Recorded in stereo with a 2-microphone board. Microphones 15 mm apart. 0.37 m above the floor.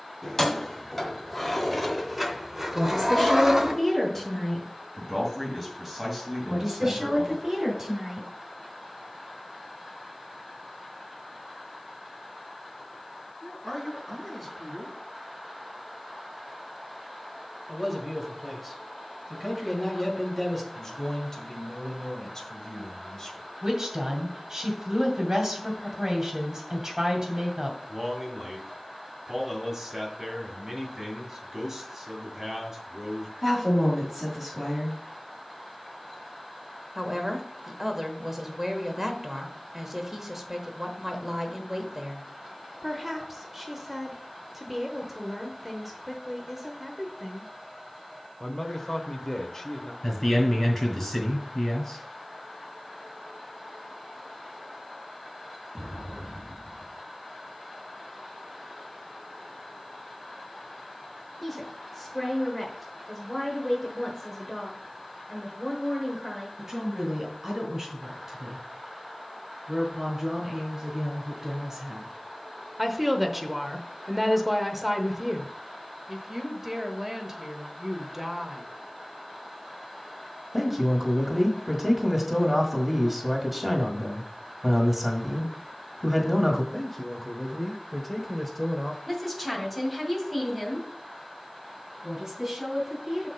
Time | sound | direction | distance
0.2 | keys jangling | 20° left (ahead or behind) | 2 m
2.7 | a woman speaking | 10° left (ahead or behind) | 4.5 m
5.0 | a man speaking | 15° right (ahead or behind) | 3 m
6.5 | a woman speaking | 30° right (ahead or behind) | 3 m
13.4 | a man speaking | 5° left (ahead or behind) | 4 m
17.7 | a man speaking | 5° right (ahead or behind) | 2 m
20.8 | a man speaking | 35° left (ahead or behind) | 1.9 m
23.6 | a woman speaking | 45° right (ahead or behind) | 2 m
27.9 | a man speaking | 30° right (ahead or behind) | 2.5 m
33.4 | a woman speaking | 20° right (ahead or behind) | 3 m
37.0 | a woman speaking | 25° right (ahead or behind) | 1.1 m
42.8 | a woman speaking | 15° right (ahead or behind) | 1.0 m
48.4 | a man speaking | 25° left (ahead or behind) | 1.0 m
50.0 | a man speaking | 15° left (ahead or behind) | 4 m
55.8 | an explosion | 25° right (ahead or behind) | 2.5 m
61.4 | a woman speaking | 10° left (ahead or behind) | 1.2 m
66.6 | a woman speaking | 30° right (ahead or behind) | 3.5 m
72.8 | a woman speaking | 10° right (ahead or behind) | 0.8 m
76.1 | a woman speaking | 30° right (ahead or behind) | 1.1 m
80.5 | a man speaking | centre (ahead or behind) | 1.6 m
86.7 | a man speaking | 5° left (ahead or behind) | 1.1 m
89.1 | a woman speaking | 5° left (ahead or behind) | 2 m
92.0 | a woman speaking | 30° right (ahead or behind) | 3.5 m